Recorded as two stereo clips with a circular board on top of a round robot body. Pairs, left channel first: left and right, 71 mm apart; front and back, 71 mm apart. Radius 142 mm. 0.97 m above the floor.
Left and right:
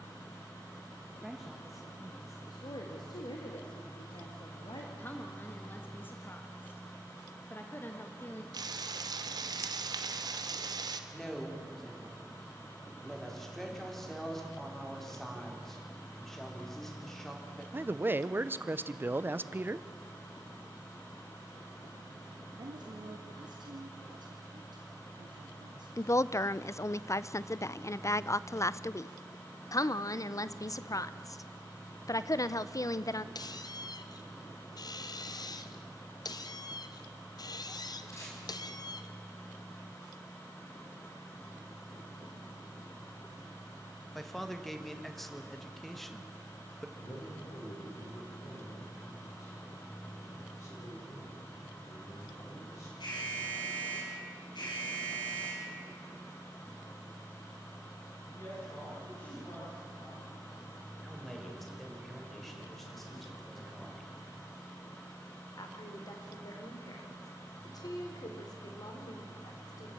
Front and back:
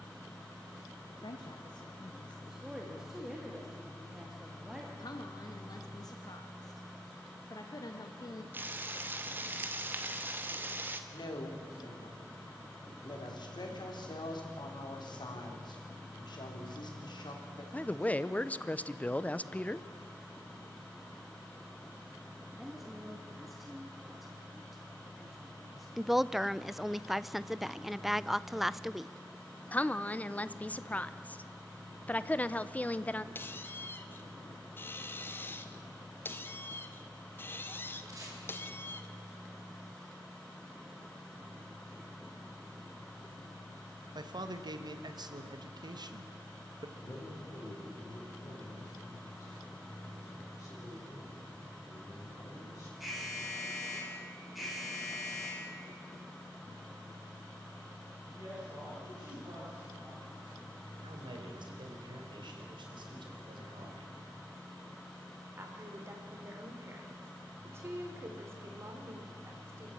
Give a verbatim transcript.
What? Come on, and let's be surprised. But I couldn't help feeling. No. Let us stretch ourselves on our sides. We shall resist the shock that... By the way, where does Krusty build? Asked Peter. Bull Durham is only five cents a bag, and a bag ought to last a week. Come on, and let's be surprised. But I couldn't help feeling that I'm... My father gave me an excellent education, but... After deducting their own parents, the two could display modeling effects too.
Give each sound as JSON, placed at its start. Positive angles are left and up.
{"t": 1.1, "sound": "a woman speaking", "azimuth_deg": 0, "distance_m": 1.5}
{"t": 2.5, "sound": "a woman speaking", "azimuth_deg": 100, "distance_m": 2.5}
{"t": 5.0, "sound": "a woman speaking", "azimuth_deg": 30, "distance_m": 1.5}
{"t": 8.5, "sound": "frying", "azimuth_deg": -115, "distance_m": 1.2}
{"t": 11.1, "sound": "a woman speaking", "azimuth_deg": 5, "distance_m": 4.0}
{"t": 17.7, "sound": "a man speaking", "azimuth_deg": -55, "distance_m": 0.9}
{"t": 22.6, "sound": "a woman speaking", "azimuth_deg": -90, "distance_m": 2.0}
{"t": 26.0, "sound": "a woman speaking", "azimuth_deg": 95, "distance_m": 0.5}
{"t": 29.7, "sound": "a woman speaking", "azimuth_deg": 65, "distance_m": 0.8}
{"t": 33.4, "sound": "a squeak", "azimuth_deg": 60, "distance_m": 1.0}
{"t": 38.1, "sound": "tape being pulled", "azimuth_deg": 140, "distance_m": 5.0}
{"t": 44.1, "sound": "a man speaking", "azimuth_deg": 180, "distance_m": 1.7}
{"t": 47.0, "sound": "a man speaking", "azimuth_deg": 55, "distance_m": 5.5}
{"t": 53.0, "sound": "an alarm", "azimuth_deg": 90, "distance_m": 6.5}
{"t": 58.2, "sound": "a woman speaking", "azimuth_deg": 135, "distance_m": 8.5}
{"t": 61.0, "sound": "a man speaking", "azimuth_deg": 180, "distance_m": 3.5}
{"t": 65.6, "sound": "a woman speaking", "azimuth_deg": 125, "distance_m": 3.0}